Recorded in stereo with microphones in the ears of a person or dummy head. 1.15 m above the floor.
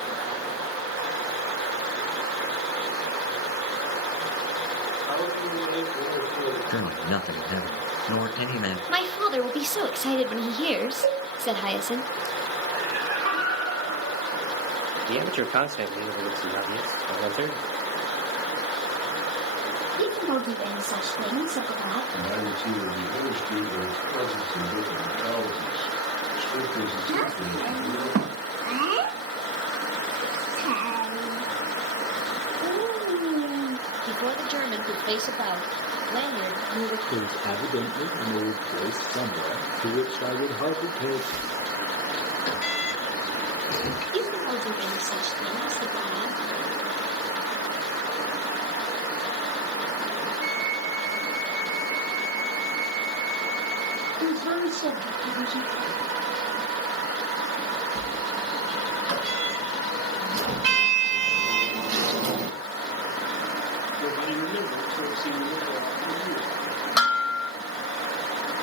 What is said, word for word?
There might be nothing in heaven, nor any man. My father will be so excited when he hears, said Hyacinth. The amateur constantly overlooks the obvious, or one-third. We cannot do any such thing, said the lad. Humanity will be illustrated with presence in different realities. Scriptures and scriptures. Before the German could face about, Lanyard knew that there was evidently an old place somewhere to which I would hardly pay attention. You cannot do any such thing, said the lad. It's very simple, isn't it? Nobody remembers to have seen the river after a year.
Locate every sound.
5.1 s a man speaking: 5° right (ahead or behind), 3.5 m
6.7 s a man speaking: 70° left (ahead or behind), 0.7 m
8.9 s a woman speaking: 5° right (ahead or behind), 1.0 m
11.0 s a cowbell: 70° right (ahead or behind), 2.5 m
12.7 s laughter: 85° right, 3 m
15.1 s a man speaking: 35° right (ahead or behind), 0.6 m
20.0 s a woman speaking: 55° right (ahead or behind), 2.0 m
22.1 s a man speaking: 5° right (ahead or behind), 4.5 m
27.1 s a child speaking: 50° right (ahead or behind), 0.7 m
34.1 s a woman speaking: 30° right (ahead or behind), 1.1 m
37.1 s a man speaking: 30° left (ahead or behind), 1.1 m
41.3 s a sliding door: 45° left (ahead or behind), 2 m
44.1 s a woman speaking: 40° right (ahead or behind), 3.5 m
50.4 s a flute: 80° right, 3 m
54.2 s a man speaking: 80° right, 2.5 m
58.0 s a sliding door: 70° right (ahead or behind), 2.5 m
64.0 s a man speaking: 30° left (ahead or behind), 1.2 m
67.0 s dishes clattering: centre (ahead or behind), 3.5 m